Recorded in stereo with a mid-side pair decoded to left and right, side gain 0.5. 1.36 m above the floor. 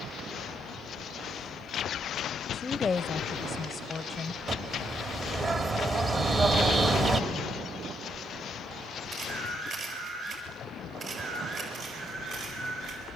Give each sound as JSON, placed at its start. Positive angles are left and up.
{"t": 2.5, "sound": "a woman speaking", "azimuth_deg": 25, "distance_m": 0.6}
{"t": 4.5, "sound": "a bird", "azimuth_deg": -35, "distance_m": 1.9}
{"t": 9.1, "sound": "a camera shutter", "azimuth_deg": -55, "distance_m": 7.5}
{"t": 11.7, "sound": "a camera shutter", "azimuth_deg": -65, "distance_m": 10.0}